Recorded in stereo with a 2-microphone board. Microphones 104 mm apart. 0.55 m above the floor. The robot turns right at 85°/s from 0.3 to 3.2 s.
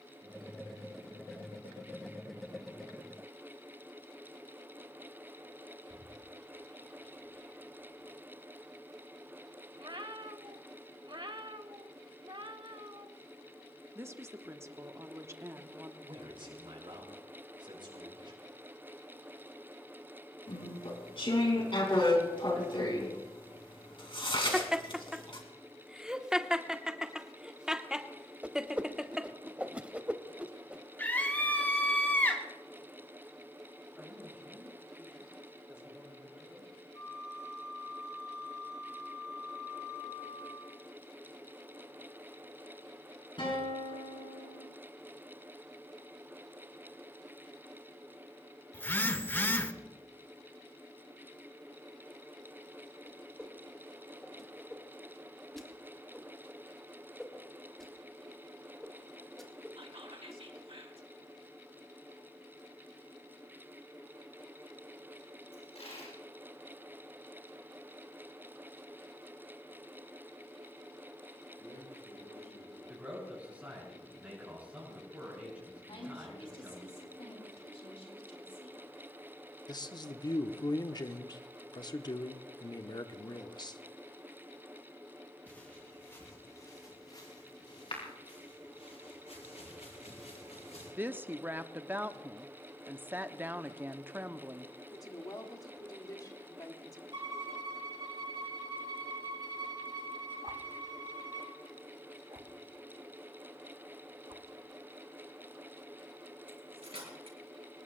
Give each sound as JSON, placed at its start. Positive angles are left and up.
{"t": 5.9, "sound": "a bird", "side_deg": 15, "distance_m": 2.0}
{"t": 9.8, "sound": "a cat meowing", "side_deg": -50, "distance_m": 0.9}
{"t": 13.9, "sound": "a woman speaking", "side_deg": -25, "distance_m": 0.9}
{"t": 16.0, "sound": "a man speaking", "side_deg": -50, "distance_m": 5.5}
{"t": 20.5, "sound": "chewing", "side_deg": 50, "distance_m": 2.5}
{"t": 24.5, "sound": "laughter", "side_deg": -5, "distance_m": 1.0}
{"t": 28.4, "sound": "a whoosh", "side_deg": -10, "distance_m": 0.7}
{"t": 31.0, "sound": "a scream", "side_deg": 15, "distance_m": 3.5}
{"t": 34.0, "sound": "a man speaking", "side_deg": -10, "distance_m": 6.0}
{"t": 36.9, "sound": "a flute", "side_deg": 35, "distance_m": 5.5}
{"t": 43.4, "sound": "a guitar", "side_deg": 55, "distance_m": 9.0}
{"t": 48.7, "sound": "a phone buzzing", "side_deg": 20, "distance_m": 0.9}
{"t": 53.0, "sound": "a whoosh", "side_deg": 5, "distance_m": 2.0}
{"t": 59.8, "sound": "whispering", "side_deg": -65, "distance_m": 2.0}
{"t": 65.5, "sound": "a dropped coin", "side_deg": 90, "distance_m": 8.5}
{"t": 71.6, "sound": "a man speaking", "side_deg": 60, "distance_m": 9.5}
{"t": 72.9, "sound": "a man speaking", "side_deg": -15, "distance_m": 6.5}
{"t": 75.9, "sound": "a woman speaking", "side_deg": 65, "distance_m": 4.0}
{"t": 79.7, "sound": "a man speaking", "side_deg": 40, "distance_m": 0.9}
{"t": 85.5, "sound": "footsteps", "side_deg": 15, "distance_m": 5.5}
{"t": 91.0, "sound": "a woman speaking", "side_deg": -20, "distance_m": 0.6}
{"t": 94.9, "sound": "a woman speaking", "side_deg": 35, "distance_m": 1.6}
{"t": 97.1, "sound": "a violin", "side_deg": -45, "distance_m": 6.0}
{"t": 100.4, "sound": "a whoosh", "side_deg": -45, "distance_m": 1.4}
{"t": 106.5, "sound": "cutlery clinking", "side_deg": -70, "distance_m": 5.0}